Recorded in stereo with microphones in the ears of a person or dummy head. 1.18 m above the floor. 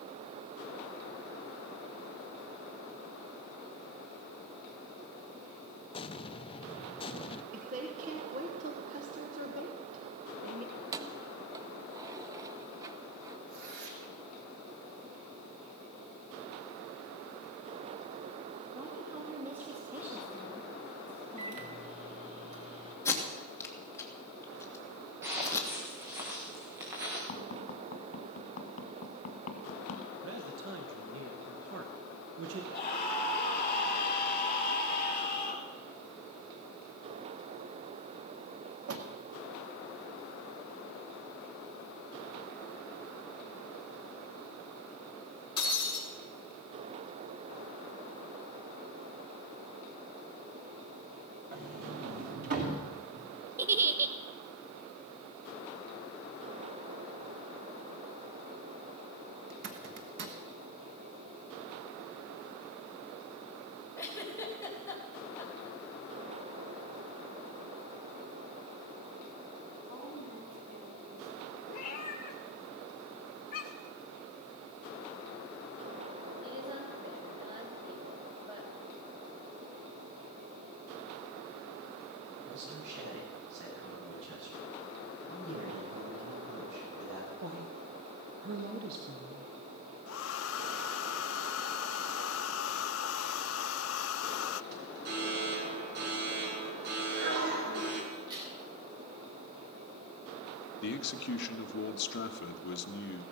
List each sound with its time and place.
5.9 s an explosion: 20° left (ahead or behind), 0.6 m
7.5 s a woman speaking: 40° right (ahead or behind), 1.1 m
10.8 s keys jangling: 20° right (ahead or behind), 0.7 m
13.5 s tearing paper: 80° right, 3 m
18.7 s a woman speaking: 10° right (ahead or behind), 2.5 m
21.4 s a microwave: 35° right (ahead or behind), 3 m
23.1 s tape being pulled: 15° left (ahead or behind), 2.5 m
25.2 s footsteps: 10° right (ahead or behind), 3.5 m; by 27.2 s 15° right (ahead or behind), 6 m
27.3 s tapping: 40° left (ahead or behind), 1.2 m
30.2 s a man speaking: 65° right (ahead or behind), 1.1 m
32.7 s a scream: 55° left (ahead or behind), 5 m
38.9 s a door slam: 75° right (ahead or behind), 1.6 m
45.6 s breaking glass: 30° left (ahead or behind), 6 m
51.5 s a sliding door: 50° right (ahead or behind), 2 m
53.6 s a giggle: 15° right (ahead or behind), 1.1 m
59.5 s a zipper: 60° right (ahead or behind), 1.4 m
64.0 s a giggle: 15° left (ahead or behind), 3.5 m
69.9 s a woman speaking: 80° right, 9 m
71.7 s a cat meowing: 50° left (ahead or behind), 2 m
76.4 s a woman speaking: 25° right (ahead or behind), 2 m
82.5 s a man speaking: 60° right (ahead or behind), 9.5 m
87.4 s a woman speaking: 50° right (ahead or behind), 1.6 m
90.1 s a hair dryer: 75° left (ahead or behind), 0.5 m
94.7 s an alarm: 55° right (ahead or behind), 2.5 m
98.1 s a crack: 25° right (ahead or behind), 9 m
100.8 s a man speaking: 60° left (ahead or behind), 1.1 m